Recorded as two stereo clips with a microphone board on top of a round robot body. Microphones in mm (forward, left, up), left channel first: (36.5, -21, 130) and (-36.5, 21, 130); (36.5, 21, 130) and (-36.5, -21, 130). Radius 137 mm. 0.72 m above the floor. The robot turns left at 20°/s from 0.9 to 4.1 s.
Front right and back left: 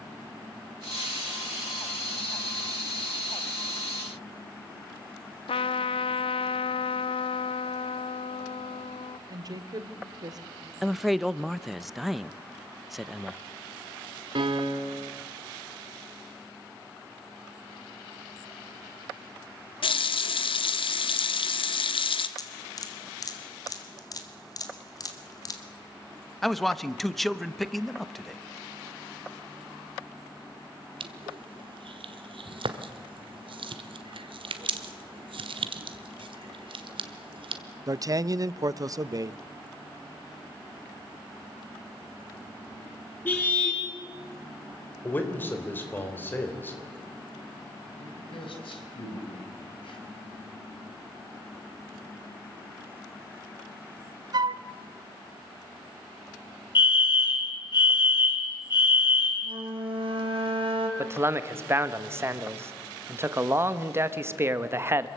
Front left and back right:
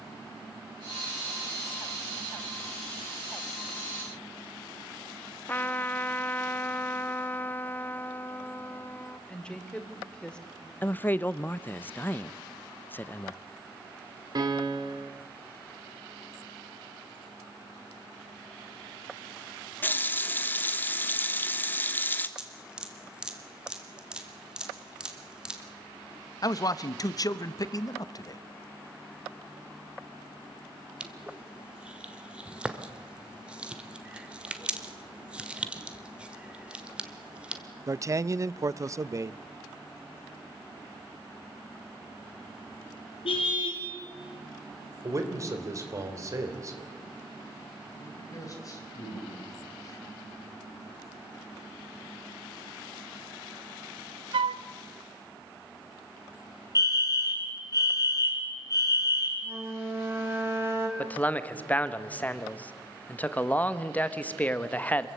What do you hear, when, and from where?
5.5 s a trumpet: 40° right, 0.6 m
9.3 s a woman speaking: 110° left, 2.5 m
10.8 s a man speaking: 65° left, 0.7 m
14.3 s a piano: 170° left, 2.5 m
19.8 s a running tap: 40° right, 1.2 m
22.4 s dripping: 70° right, 3 m
26.4 s a man speaking: 60° left, 1.1 m
31.0 s crushing: 130° left, 1.3 m
37.9 s a man speaking: 175° left, 0.7 m
43.2 s a car horn: 40° left, 4.5 m
45.0 s a man speaking: 95° right, 3.5 m
48.0 s a man speaking: 20° right, 5.5 m
54.3 s a flute: 170° right, 0.8 m
56.8 s a fire alarm: 15° right, 4 m
59.4 s a flute: 145° left, 3.5 m
61.0 s a man speaking: 95° left, 1.4 m